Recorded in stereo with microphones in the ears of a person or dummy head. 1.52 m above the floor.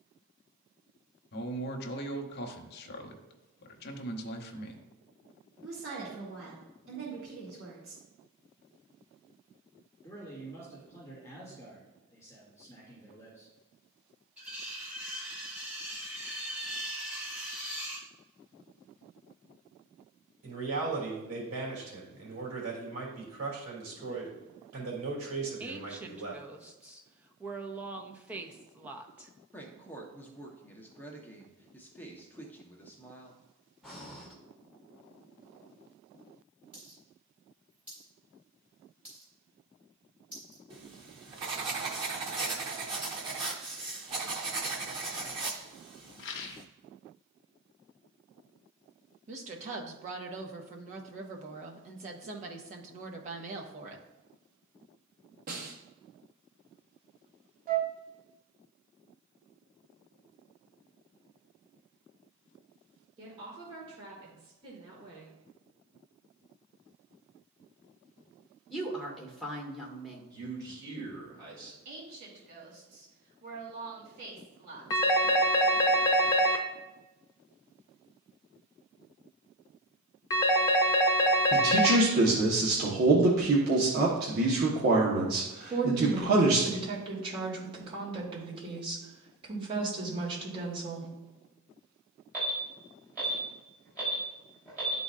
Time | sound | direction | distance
1.3 | a man speaking | 55° left (ahead or behind) | 1.0 m
5.6 | a woman speaking | 70° right (ahead or behind) | 2 m
10.0 | a man speaking | 10° left (ahead or behind) | 2.5 m
14.4 | cutlery clinking | 5° right (ahead or behind) | 1.6 m
20.4 | a man speaking | 85° right | 2.5 m
25.6 | a woman speaking | 10° right (ahead or behind) | 0.8 m
29.5 | a woman speaking | 10° left (ahead or behind) | 0.9 m
33.8 | breathing | centre (ahead or behind) | 1.2 m
36.7 | a dropped coin | 5° right (ahead or behind) | 3 m
40.7 | writing | 20° right (ahead or behind) | 0.6 m
46.2 | a rattle | 60° left (ahead or behind) | 0.7 m
49.3 | a woman speaking | 40° right (ahead or behind) | 1.2 m
55.5 | a snare drum | 50° right (ahead or behind) | 1.4 m
57.7 | a flute | 45° right (ahead or behind) | 0.5 m
63.2 | a woman speaking | 30° right (ahead or behind) | 1.8 m
68.7 | a woman speaking | centre (ahead or behind) | 1.7 m
70.3 | a man speaking | 20° right (ahead or behind) | 3.5 m
71.8 | a woman speaking | 65° right (ahead or behind) | 3.5 m
74.9 | a phone ringing | 20° left (ahead or behind) | 0.5 m
81.5 | a man speaking | 55° right (ahead or behind) | 1.3 m
85.7 | a woman speaking | 30° right (ahead or behind) | 2.5 m
92.3 | an alarm | 10° right (ahead or behind) | 3.5 m